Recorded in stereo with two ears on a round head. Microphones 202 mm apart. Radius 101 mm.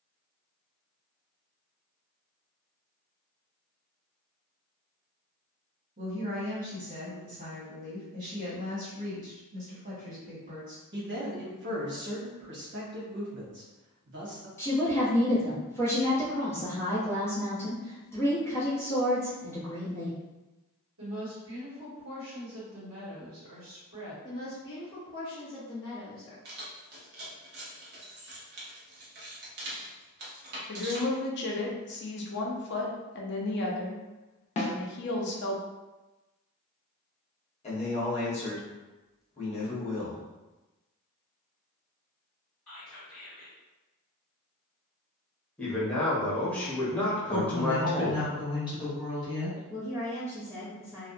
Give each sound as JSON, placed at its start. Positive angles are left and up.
{"t": 6.0, "sound": "a woman speaking", "side_deg": -35, "distance_m": 1.7}
{"t": 10.9, "sound": "a man speaking", "side_deg": -50, "distance_m": 0.9}
{"t": 14.6, "sound": "a woman speaking", "side_deg": 10, "distance_m": 0.9}
{"t": 21.0, "sound": "a woman speaking", "side_deg": -65, "distance_m": 1.2}
{"t": 24.2, "sound": "a woman speaking", "side_deg": 20, "distance_m": 0.6}
{"t": 26.4, "sound": "keys jangling", "side_deg": -50, "distance_m": 0.7}
{"t": 30.7, "sound": "a woman speaking", "side_deg": 50, "distance_m": 0.5}
{"t": 34.6, "sound": "a snare drum", "side_deg": 30, "distance_m": 0.6}
{"t": 37.6, "sound": "a man speaking", "side_deg": 30, "distance_m": 1.1}
{"t": 42.7, "sound": "whispering", "side_deg": 10, "distance_m": 0.9}
{"t": 45.6, "sound": "a man speaking", "side_deg": 5, "distance_m": 0.7}
{"t": 47.3, "sound": "a woman speaking", "side_deg": 20, "distance_m": 1.0}
{"t": 49.7, "sound": "a woman speaking", "side_deg": -10, "distance_m": 0.6}